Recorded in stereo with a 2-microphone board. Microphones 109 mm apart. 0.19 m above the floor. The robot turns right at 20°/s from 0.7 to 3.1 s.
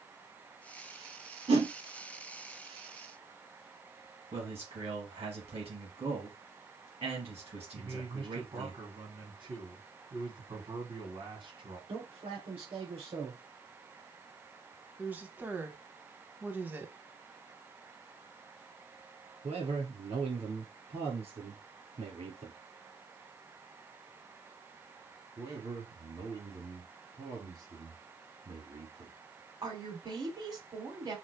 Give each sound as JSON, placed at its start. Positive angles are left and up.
{"t": 1.5, "sound": "a whoosh", "side_deg": -75, "distance_m": 3.5}
{"t": 4.3, "sound": "a man speaking", "side_deg": -60, "distance_m": 4.0}
{"t": 7.8, "sound": "a man speaking", "side_deg": -50, "distance_m": 2.5}
{"t": 11.9, "sound": "a man speaking", "side_deg": -55, "distance_m": 3.5}
{"t": 15.0, "sound": "a woman speaking", "side_deg": -15, "distance_m": 1.1}
{"t": 19.4, "sound": "a man speaking", "side_deg": -65, "distance_m": 3.5}
{"t": 25.4, "sound": "a man speaking", "side_deg": -35, "distance_m": 3.0}
{"t": 29.6, "sound": "a woman speaking", "side_deg": -40, "distance_m": 2.0}